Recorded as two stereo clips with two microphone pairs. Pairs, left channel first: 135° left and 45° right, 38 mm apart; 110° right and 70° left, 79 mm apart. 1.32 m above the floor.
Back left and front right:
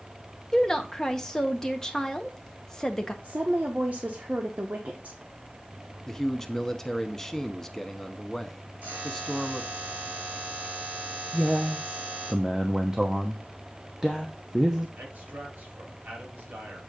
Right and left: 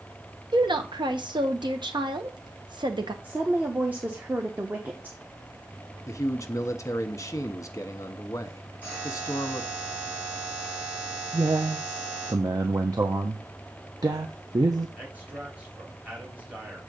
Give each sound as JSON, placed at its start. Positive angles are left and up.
{"t": 0.5, "sound": "a woman speaking", "azimuth_deg": 60, "distance_m": 1.1}
{"t": 3.2, "sound": "a woman speaking", "azimuth_deg": 0, "distance_m": 1.0}
{"t": 6.1, "sound": "a man speaking", "azimuth_deg": -150, "distance_m": 1.0}
{"t": 8.8, "sound": "a buzzer", "azimuth_deg": 5, "distance_m": 4.5}
{"t": 11.3, "sound": "a man speaking", "azimuth_deg": 35, "distance_m": 0.8}
{"t": 15.0, "sound": "a man speaking", "azimuth_deg": 0, "distance_m": 3.5}